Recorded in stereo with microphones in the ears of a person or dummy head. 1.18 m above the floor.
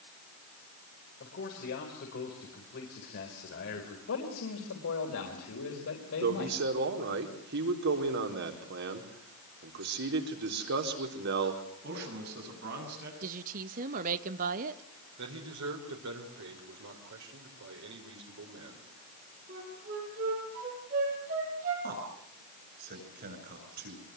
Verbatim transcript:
Of course, the obstacles to complete success that I ever... What it seems to boil down to is that they So might... he said all right, he would go in on that plan, and proceeded to discuss with Nell... Motionless as a bronze statue. Did you tease him or make him buy it? That he deserved a better fate was not questioned by any reasonable man. Ah, said Kennicott too.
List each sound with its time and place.
1.2 s a man speaking: 60° left (ahead or behind), 5 m
4.1 s a man speaking: 85° left, 4.5 m
6.2 s a man speaking: 60° right (ahead or behind), 3.5 m
11.8 s a man speaking: 55° right (ahead or behind), 9 m
13.2 s a woman speaking: 45° right (ahead or behind), 1.2 m
15.2 s a man speaking: 70° right (ahead or behind), 4 m
19.5 s a flute: 45° right (ahead or behind), 9 m
21.8 s a man speaking: 55° right (ahead or behind), 7.5 m